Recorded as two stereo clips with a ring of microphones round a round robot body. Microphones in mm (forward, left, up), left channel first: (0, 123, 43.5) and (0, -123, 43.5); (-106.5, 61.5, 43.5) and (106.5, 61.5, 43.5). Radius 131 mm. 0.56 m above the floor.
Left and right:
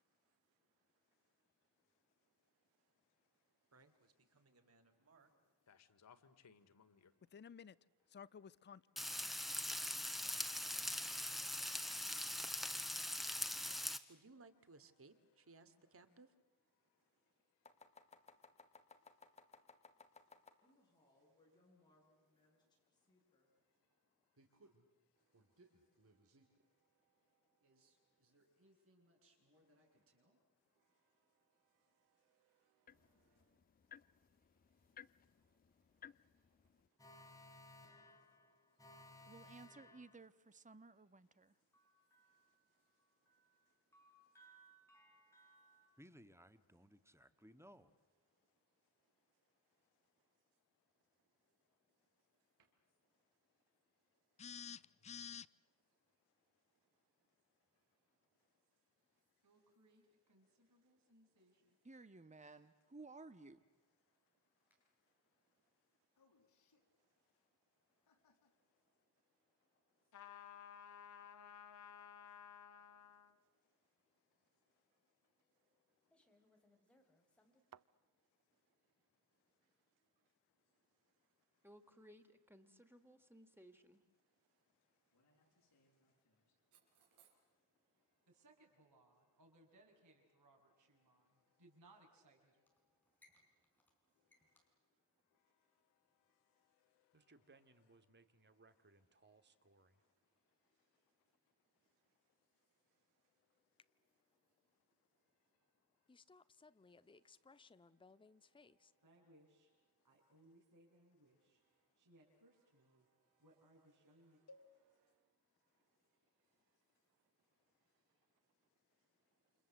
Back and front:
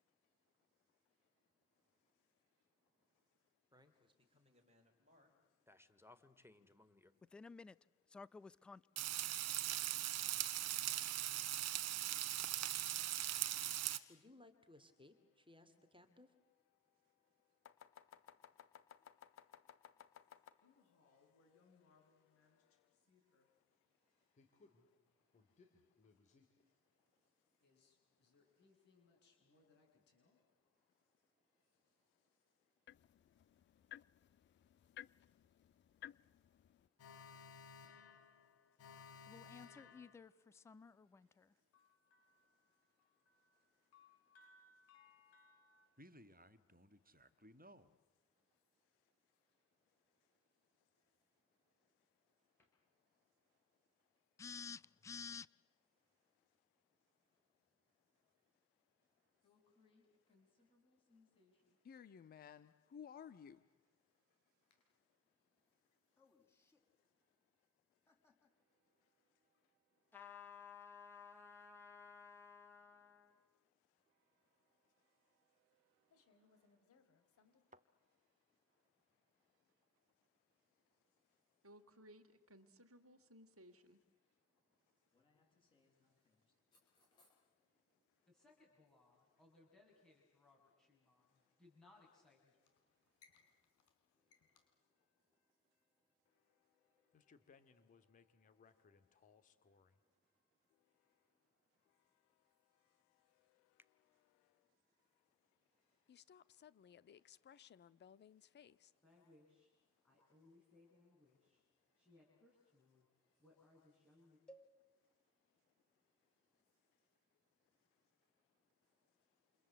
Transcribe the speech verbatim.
Frank was becoming a man of mark. Passions often change among the earth. Within a minute, Sarka was con- Would you like to escape? She asked the captive. In the hall where young Mark managed to perceive her. He couldn't or didn't live Ezekiel. Is, is there anything much more that I could tell? We'll answer either for summer or winter. Really, I don't exactly know. You'll create a considerable sensation. Hear you, man. Who are you? Holy shit. Fisher was an observer of some distance. It will create a considerable sensation. What I have to say is not finished. The second ballade, although dedicated to Robert Schumann, did not excite his... Mister Benyon was making a record in tall scoring. You stopped suddenly at the expression on Belvane's face. I wish, I only say that I wish, she had first known what are this young man.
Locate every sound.
3.7 s a man speaking: 75° right, 2.5 m; by 5.4 s 60° right, 4.5 m
5.7 s a man speaking: 80° left, 2 m
7.2 s a man speaking: 95° left, 0.7 m
9.0 s frying: straight ahead, 0.9 m
14.1 s a woman speaking: 65° right, 1.9 m
17.6 s chopping: 155° left, 1.9 m
20.6 s a woman speaking: 165° left, 8.5 m
24.4 s a man speaking: 120° right, 2.5 m
27.6 s a man speaking: 130° right, 7.5 m
32.9 s ticking: 145° left, 0.5 m
37.0 s an alarm: 170° left, 3 m
39.3 s a woman speaking: 110° right, 0.9 m
41.7 s a bell: 170° left, 6.5 m
46.0 s a man speaking: 15° right, 1.2 m
52.6 s a cupboard door: 100° right, 3.5 m
54.4 s a phone buzzing: 115° left, 0.5 m
59.4 s a woman speaking: 110° right, 6 m
61.9 s a woman speaking: 145° right, 0.8 m
64.7 s a finger snap: 175° right, 8.5 m
66.2 s a man speaking: 100° left, 5 m
70.1 s a trumpet: 100° left, 3.5 m
76.1 s a woman speaking: 175° left, 4 m
77.7 s a thud: 60° right, 0.6 m
81.6 s a woman speaking: 10° right, 1.7 m
85.1 s a man speaking: 115° left, 9 m
86.7 s cutlery clinking: 105° right, 6 m
88.3 s a woman speaking: 90° right, 6 m
92.7 s a squeak: 175° left, 5 m
97.1 s a man speaking: 130° right, 1.9 m
103.8 s a finger snap: 65° left, 0.7 m
106.1 s a woman speaking: 155° left, 1.1 m
109.0 s a woman speaking: 95° right, 6 m
114.5 s a cowbell: 95° left, 3 m